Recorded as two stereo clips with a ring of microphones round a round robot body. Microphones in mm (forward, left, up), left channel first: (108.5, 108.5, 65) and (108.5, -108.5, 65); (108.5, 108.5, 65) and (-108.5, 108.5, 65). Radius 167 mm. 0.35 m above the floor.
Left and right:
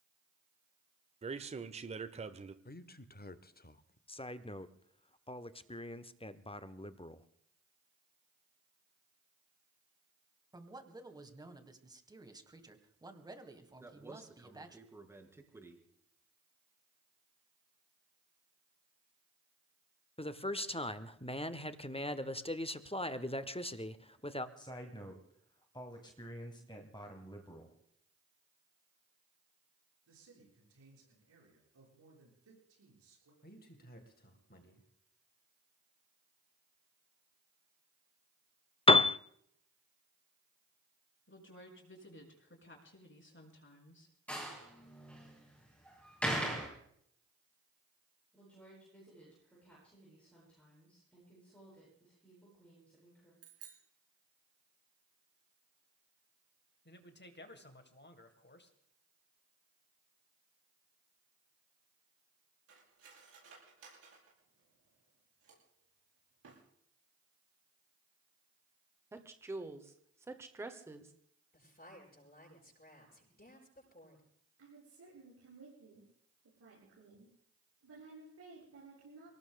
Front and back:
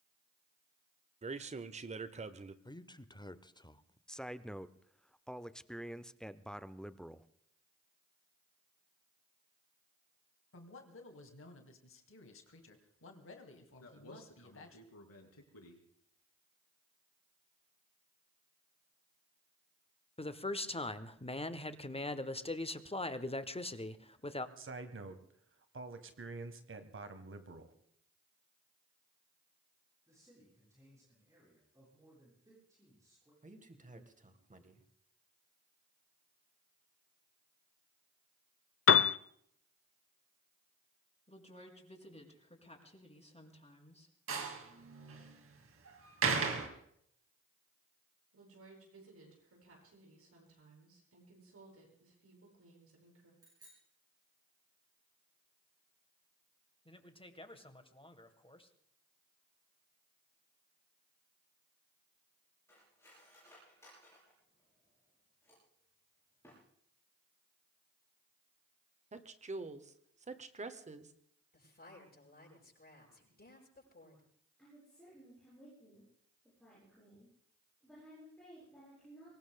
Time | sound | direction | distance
1.2 | a man speaking | 135° right | 1.0 m
2.6 | a man speaking | 65° left | 1.2 m
4.1 | a man speaking | 85° left | 1.0 m
10.5 | a man speaking | 20° right | 3 m
13.8 | a man speaking | 10° right | 4.5 m
20.2 | a man speaking | 45° left | 1.2 m
24.6 | a man speaking | 165° left | 2 m
30.1 | a man speaking | 100° right | 8 m
33.4 | a man speaking | 130° left | 2.5 m
38.9 | a piano | 20° left | 0.7 m
41.3 | a woman speaking | 60° left | 5 m
44.3 | a door slam | 175° left | 3 m
48.3 | a woman speaking | 175° left | 10 m
53.4 | a bicycle bell | 100° right | 3.5 m
56.9 | a man speaking | 65° left | 2.5 m
62.7 | cutlery clinking | 80° right | 8.5 m
69.1 | a woman speaking | 160° right | 1.5 m
71.5 | a woman speaking | 40° left | 8 m
74.6 | a woman speaking | 85° right | 9.5 m